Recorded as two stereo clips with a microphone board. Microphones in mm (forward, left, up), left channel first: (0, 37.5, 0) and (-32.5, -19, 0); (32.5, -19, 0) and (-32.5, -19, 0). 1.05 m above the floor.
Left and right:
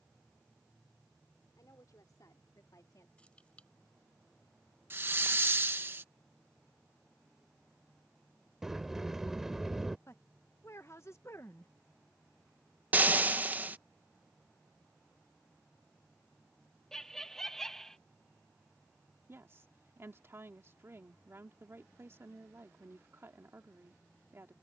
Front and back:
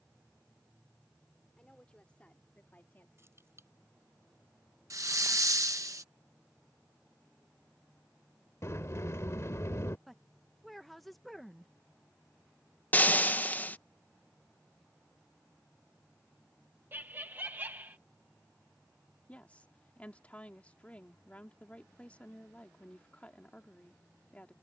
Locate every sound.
1.6 s a woman speaking: 75° left; by 3.1 s 50° left
3.2 s keys jangling: 130° left
4.9 s a hiss: 165° right
8.6 s a sliding door: 40° right
10.1 s a woman speaking: 85° left
12.9 s frying: 60° right
16.9 s laughter: 140° left
19.3 s a woman speaking: 70° right